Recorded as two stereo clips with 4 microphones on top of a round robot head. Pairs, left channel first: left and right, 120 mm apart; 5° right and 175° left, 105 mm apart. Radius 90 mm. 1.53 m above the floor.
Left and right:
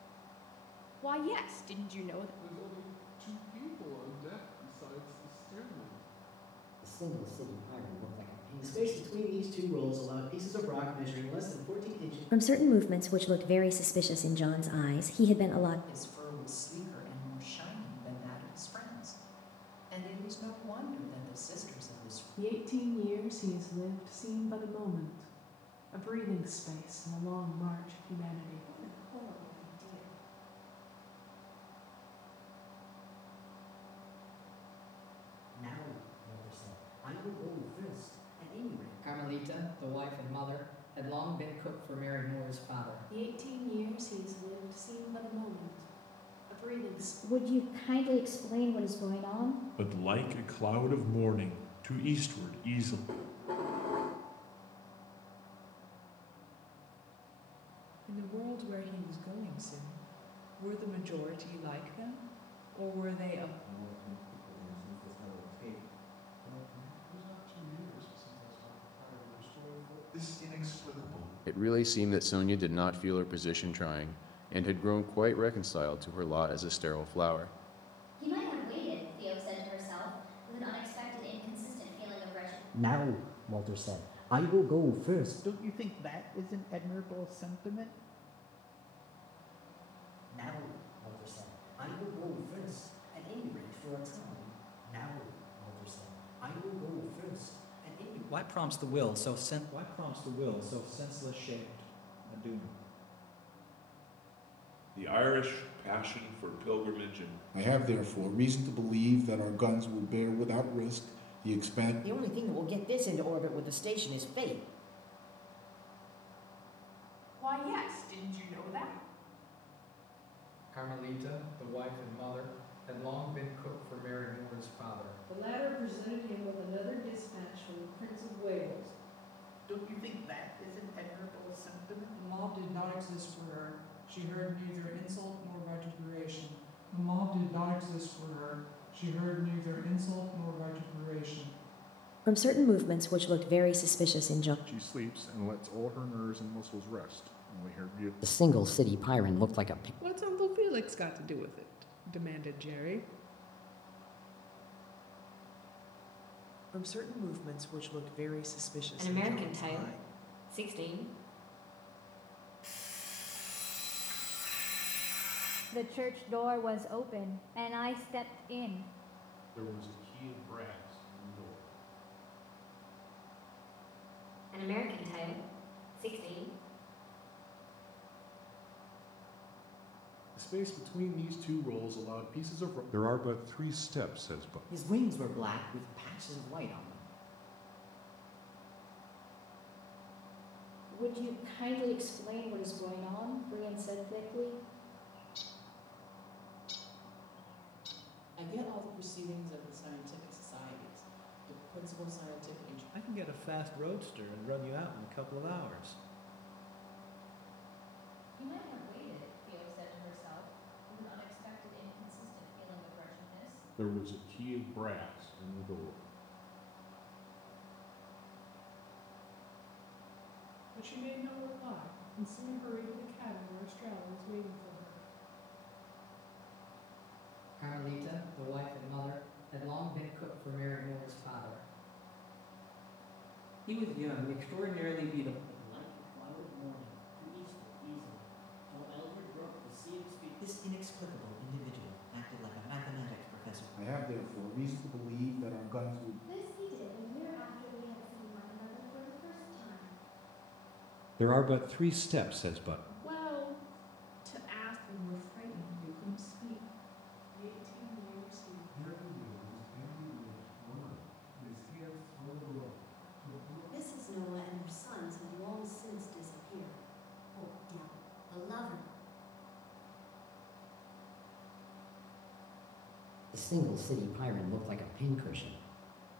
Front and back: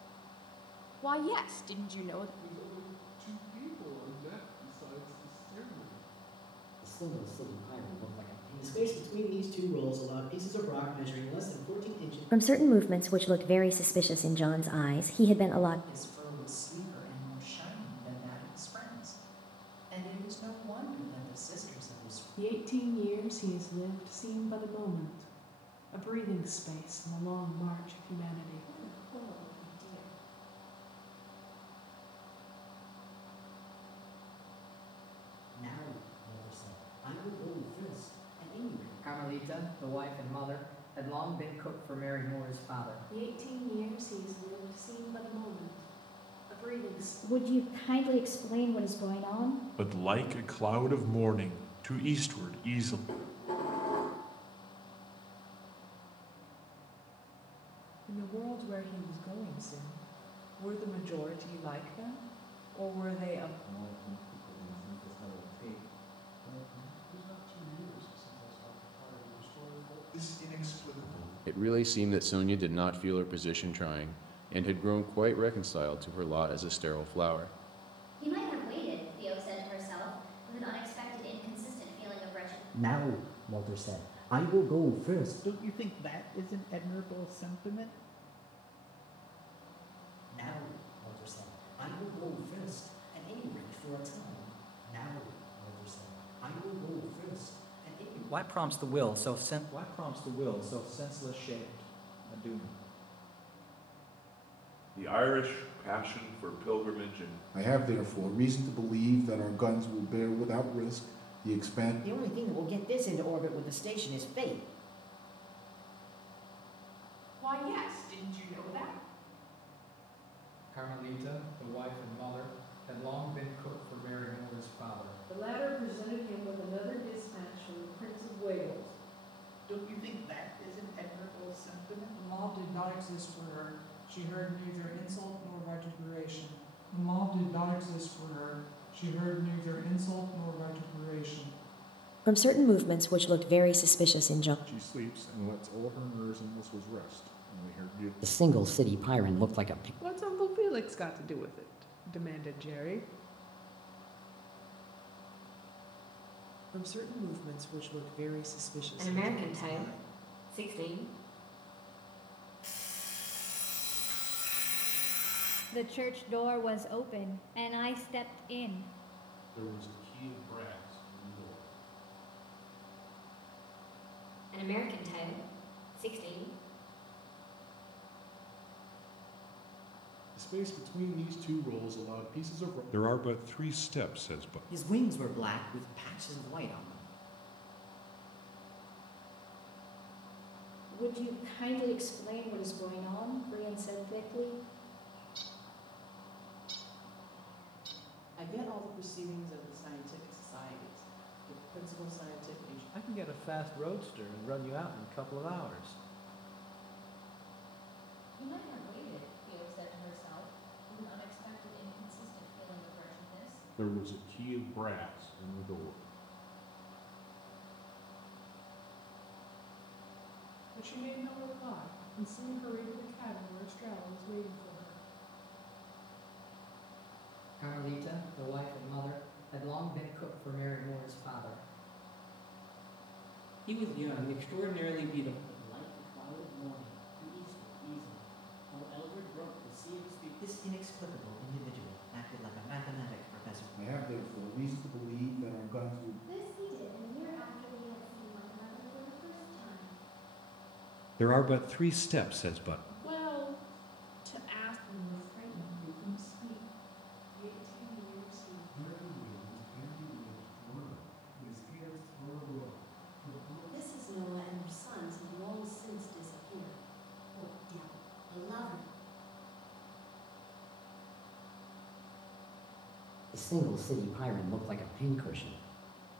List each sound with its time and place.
1.0 s a woman speaking: 40° left, 0.8 m
2.4 s a woman speaking: 165° left, 2 m
6.8 s a man speaking: 50° right, 3.5 m
8.6 s a man speaking: 20° right, 7 m
12.3 s a woman speaking: 70° left, 0.5 m
15.9 s a woman speaking: 150° left, 5.5 m
22.4 s a woman speaking: 15° left, 1.2 m
28.7 s a woman speaking: 40° right, 6.5 m
35.5 s a man speaking: 5° right, 4 m
39.0 s a man speaking: 110° right, 4 m
43.1 s a woman speaking: 120° right, 4 m
47.2 s a woman speaking: 25° left, 1.0 m
49.8 s a man speaking: 85° left, 1.4 m
53.1 s dishes clattering: 35° right, 4 m
58.1 s a woman speaking: 85° right, 2 m
63.6 s a man speaking: 75° right, 6 m
67.0 s a man speaking: 60° right, 7.5 m
70.1 s a man speaking: 25° right, 7.5 m
71.5 s a man speaking: 145° left, 0.5 m
78.2 s a woman speaking: 140° right, 6.5 m
82.7 s a man speaking: 135° right, 0.8 m
85.4 s a man speaking: straight ahead, 0.6 m
90.3 s a man speaking: 20° right, 7 m
94.8 s a man speaking: 165° right, 4.5 m
98.3 s a man speaking: 100° left, 0.9 m
99.7 s a man speaking: 95° right, 1.2 m
105.0 s a man speaking: 110° right, 1.8 m
107.5 s a man speaking: 120° right, 1.3 m
112.0 s a man speaking: 135° right, 1.5 m
117.4 s a woman speaking: 160° right, 8.5 m
120.7 s a man speaking: 165° right, 8 m
125.3 s a woman speaking: 110° right, 3 m
129.7 s a man speaking: 165° right, 5.5 m
132.2 s a woman speaking: 55° right, 4 m
136.9 s a woman speaking: 40° right, 7.5 m
142.3 s a woman speaking: 30° left, 0.7 m
144.7 s a man speaking: 170° right, 0.7 m
148.2 s a man speaking: 145° left, 0.7 m
150.0 s a woman speaking: 100° right, 0.6 m
156.7 s a woman speaking: 175° left, 1.7 m
159.0 s a woman speaking: 125° right, 2.5 m
162.6 s an alarm clock: straight ahead, 2.0 m
165.7 s a woman speaking: 15° right, 0.6 m
169.6 s a man speaking: 5° right, 4 m
174.5 s a woman speaking: 15° right, 5 m
180.4 s a man speaking: 165° left, 1.5 m
182.9 s a man speaking: 30° right, 0.6 m
184.7 s a man speaking: 20° right, 1.5 m
190.9 s a woman speaking: 30° right, 3 m
195.1 s a bird: 130° left, 2.5 m
198.4 s a woman speaking: 125° right, 4 m
202.9 s a man speaking: 90° right, 1.1 m
208.4 s a woman speaking: 50° right, 8.5 m
213.8 s a man speaking: 20° left, 1.1 m
220.8 s a woman speaking: 45° right, 1.9 m
227.6 s a man speaking: 45° right, 6 m
233.7 s a man speaking: 15° right, 3.5 m
235.5 s a man speaking: 90° right, 4 m
240.4 s a man speaking: 130° right, 3 m
243.8 s a man speaking: 155° right, 1.6 m
246.3 s a woman speaking: 145° left, 4.5 m
251.2 s a man speaking: 35° right, 0.6 m
252.9 s a woman speaking: 20° left, 2 m
254.9 s a woman speaking: 175° right, 9 m
257.3 s a woman speaking: 160° left, 8.5 m
258.7 s a man speaking: 15° right, 8 m
263.7 s a woman speaking: 150° left, 6.5 m
267.4 s a woman speaking: 145° left, 8.5 m
273.3 s a man speaking: 95° right, 1.9 m